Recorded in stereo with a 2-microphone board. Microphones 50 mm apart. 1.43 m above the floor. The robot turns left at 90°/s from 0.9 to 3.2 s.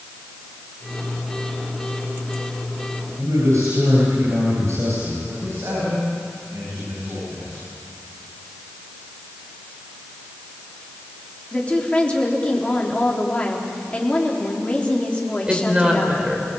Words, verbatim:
Under this term economic necessity, what's happened? Benjamin told him. The two friends were looking on all the while, and one of them, raising his voice, It did shouted not out, matter.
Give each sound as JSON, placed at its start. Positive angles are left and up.
{"t": 3.2, "sound": "a man speaking", "side_deg": -85, "distance_m": 9.0}
{"t": 5.3, "sound": "a man speaking", "side_deg": -65, "distance_m": 9.5}
{"t": 11.5, "sound": "a woman speaking", "side_deg": 25, "distance_m": 4.0}
{"t": 15.5, "sound": "a woman speaking", "side_deg": -15, "distance_m": 5.5}